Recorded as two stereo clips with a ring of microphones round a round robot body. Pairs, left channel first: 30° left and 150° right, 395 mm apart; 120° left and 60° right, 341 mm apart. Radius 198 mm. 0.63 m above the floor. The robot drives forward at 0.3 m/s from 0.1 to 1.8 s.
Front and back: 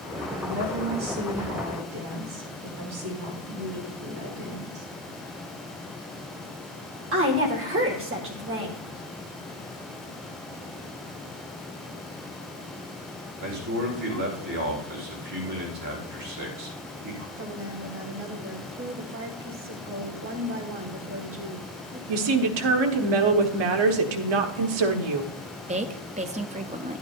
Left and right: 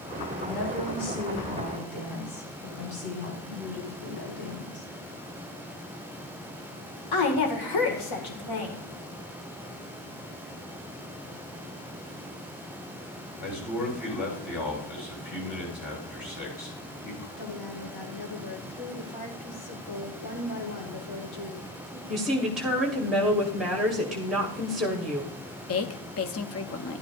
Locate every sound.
0.5 s a woman speaking: 155° left, 5 m; by 4.8 s 160° left, 5.5 m
7.1 s a woman speaking: 150° left, 2 m
13.4 s a man speaking: 165° left, 3.5 m
17.4 s a woman speaking: 150° left, 2 m
22.1 s a woman speaking: 150° right, 1.3 m
25.7 s a woman speaking: 145° left, 0.6 m